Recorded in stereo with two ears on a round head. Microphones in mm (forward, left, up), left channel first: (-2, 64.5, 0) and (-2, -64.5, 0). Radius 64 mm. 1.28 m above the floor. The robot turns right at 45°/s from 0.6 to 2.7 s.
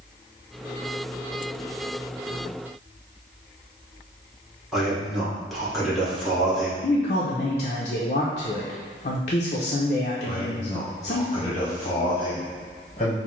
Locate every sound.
4.7 s a man speaking: centre (ahead or behind), 1.5 m
6.8 s a man speaking: 50° left (ahead or behind), 0.5 m
10.2 s a man speaking: 40° left (ahead or behind), 0.9 m